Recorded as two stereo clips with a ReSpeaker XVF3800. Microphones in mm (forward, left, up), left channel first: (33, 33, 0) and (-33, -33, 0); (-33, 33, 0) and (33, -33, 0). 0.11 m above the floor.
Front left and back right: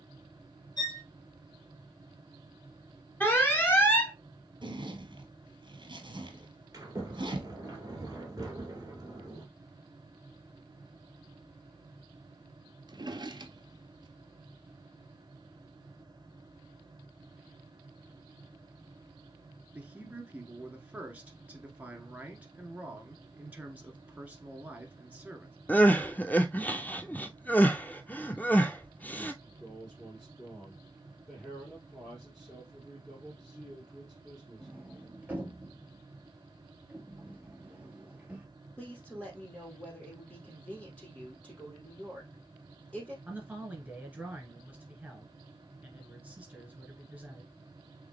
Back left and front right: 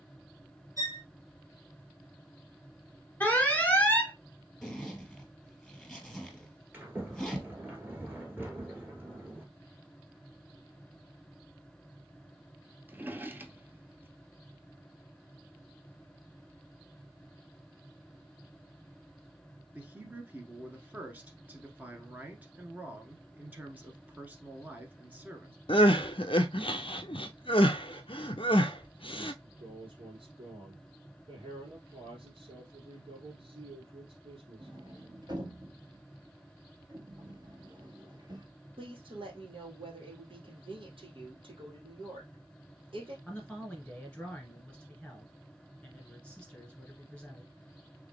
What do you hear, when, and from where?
0.8 s a violin: 5° left, 2.5 m
3.2 s an alarm: 85° left, 1.2 m
4.6 s a zipper: 140° right, 1.3 m
6.7 s a sliding door: 105° right, 1.6 m
12.9 s a drawer: 110° right, 0.6 m
19.8 s a man speaking: 90° right, 1.1 m
25.7 s crying: 115° left, 0.6 m
29.4 s a man speaking: 40° right, 2.5 m
34.6 s a sliding door: 65° right, 1.6 m
38.8 s a woman speaking: 30° right, 2.5 m
43.3 s a man speaking: 175° right, 1.5 m